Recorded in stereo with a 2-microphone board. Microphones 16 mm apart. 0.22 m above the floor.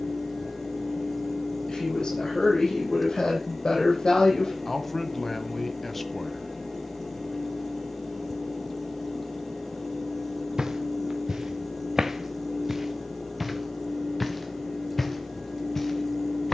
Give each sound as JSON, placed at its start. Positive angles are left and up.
{"t": 1.7, "sound": "a woman speaking", "side_deg": 75, "distance_m": 9.5}
{"t": 4.7, "sound": "a man speaking", "side_deg": 20, "distance_m": 1.2}
{"t": 10.6, "sound": "footsteps", "side_deg": -65, "distance_m": 1.7}